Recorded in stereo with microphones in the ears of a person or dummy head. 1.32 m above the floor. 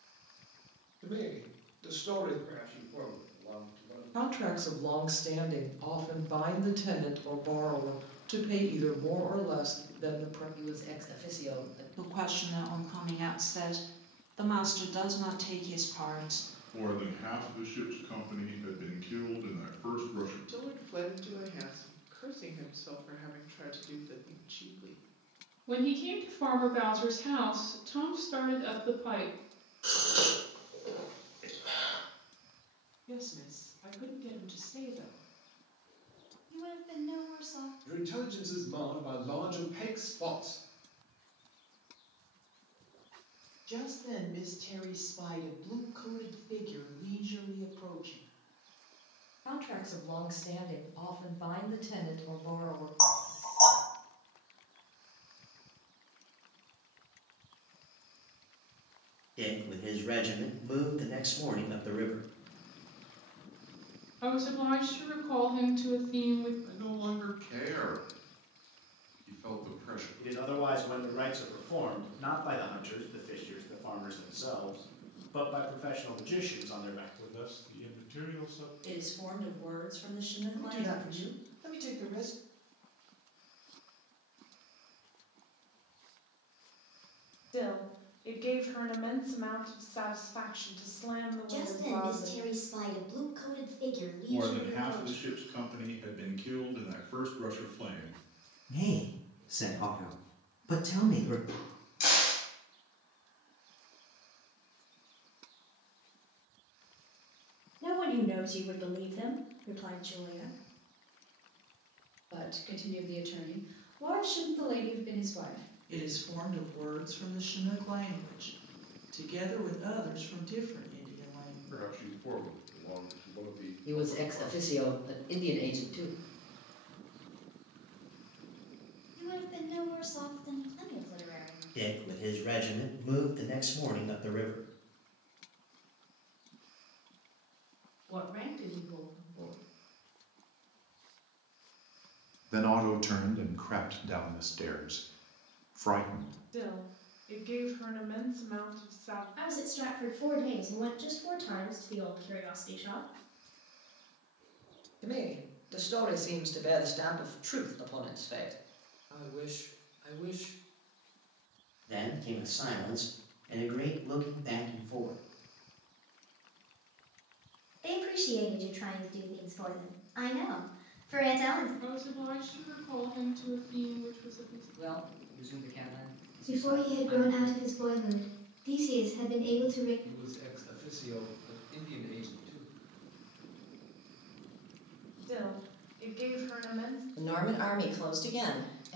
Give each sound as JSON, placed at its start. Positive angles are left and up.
{"t": 1.0, "sound": "a man speaking", "side_deg": -20, "distance_m": 0.9}
{"t": 2.5, "sound": "a man speaking", "side_deg": -70, "distance_m": 1.0}
{"t": 4.1, "sound": "a woman speaking", "side_deg": -40, "distance_m": 0.8}
{"t": 10.6, "sound": "a man speaking", "side_deg": -45, "distance_m": 0.9}
{"t": 12.0, "sound": "a woman speaking", "side_deg": -60, "distance_m": 0.6}
{"t": 16.7, "sound": "a man speaking", "side_deg": -5, "distance_m": 1.5}
{"t": 20.5, "sound": "a woman speaking", "side_deg": -10, "distance_m": 0.7}
{"t": 25.7, "sound": "a woman speaking", "side_deg": -40, "distance_m": 1.0}
{"t": 29.8, "sound": "a gasp", "side_deg": -80, "distance_m": 1.0}
{"t": 33.1, "sound": "a woman speaking", "side_deg": 10, "distance_m": 1.2}
{"t": 36.5, "sound": "a woman speaking", "side_deg": -25, "distance_m": 1.0}
{"t": 37.9, "sound": "a man speaking", "side_deg": 5, "distance_m": 1.2}
{"t": 43.7, "sound": "a woman speaking", "side_deg": -15, "distance_m": 1.4}
{"t": 49.5, "sound": "a woman speaking", "side_deg": 35, "distance_m": 0.6}
{"t": 53.0, "sound": "knocking", "side_deg": 40, "distance_m": 0.6}
{"t": 59.4, "sound": "a man speaking", "side_deg": -5, "distance_m": 0.8}
{"t": 64.2, "sound": "a woman speaking", "side_deg": 5, "distance_m": 1.0}
{"t": 66.6, "sound": "a man speaking", "side_deg": -70, "distance_m": 0.8}
{"t": 70.2, "sound": "a man speaking", "side_deg": 35, "distance_m": 0.6}
{"t": 77.2, "sound": "a man speaking", "side_deg": 35, "distance_m": 0.7}
{"t": 78.8, "sound": "a woman speaking", "side_deg": -5, "distance_m": 1.3}
{"t": 80.5, "sound": "a man speaking", "side_deg": -25, "distance_m": 0.7}
{"t": 87.5, "sound": "a woman speaking", "side_deg": 20, "distance_m": 0.5}
{"t": 91.5, "sound": "a woman speaking", "side_deg": -25, "distance_m": 1.4}
{"t": 94.3, "sound": "a man speaking", "side_deg": -35, "distance_m": 1.3}
{"t": 98.7, "sound": "a man speaking", "side_deg": 55, "distance_m": 0.7}
{"t": 101.5, "sound": "a crack", "side_deg": 50, "distance_m": 0.6}
{"t": 107.8, "sound": "a woman speaking", "side_deg": -5, "distance_m": 1.1}
{"t": 112.3, "sound": "a woman speaking", "side_deg": -25, "distance_m": 1.4}
{"t": 115.9, "sound": "a woman speaking", "side_deg": -70, "distance_m": 1.3}
{"t": 121.7, "sound": "a man speaking", "side_deg": 65, "distance_m": 0.7}
{"t": 123.8, "sound": "a man speaking", "side_deg": 15, "distance_m": 0.6}
{"t": 129.2, "sound": "a woman speaking", "side_deg": 40, "distance_m": 0.6}
{"t": 131.8, "sound": "a man speaking", "side_deg": 35, "distance_m": 0.6}
{"t": 138.1, "sound": "a woman speaking", "side_deg": -50, "distance_m": 1.6}
{"t": 142.5, "sound": "a man speaking", "side_deg": -70, "distance_m": 0.5}
{"t": 146.5, "sound": "a woman speaking", "side_deg": -45, "distance_m": 0.9}
{"t": 149.4, "sound": "a woman speaking", "side_deg": -60, "distance_m": 1.3}
{"t": 155.0, "sound": "a man speaking", "side_deg": -45, "distance_m": 0.7}
{"t": 159.1, "sound": "a man speaking", "side_deg": -40, "distance_m": 0.5}
{"t": 161.9, "sound": "a man speaking", "side_deg": -75, "distance_m": 1.1}
{"t": 167.8, "sound": "a woman speaking", "side_deg": 0, "distance_m": 1.5}
{"t": 171.8, "sound": "a woman speaking", "side_deg": -45, "distance_m": 1.1}
{"t": 174.8, "sound": "a man speaking", "side_deg": -50, "distance_m": 1.7}
{"t": 176.5, "sound": "a woman speaking", "side_deg": -50, "distance_m": 1.2}
{"t": 180.0, "sound": "a man speaking", "side_deg": -30, "distance_m": 1.3}
{"t": 185.3, "sound": "a woman speaking", "side_deg": -65, "distance_m": 1.0}
{"t": 187.2, "sound": "a woman speaking", "side_deg": 30, "distance_m": 0.7}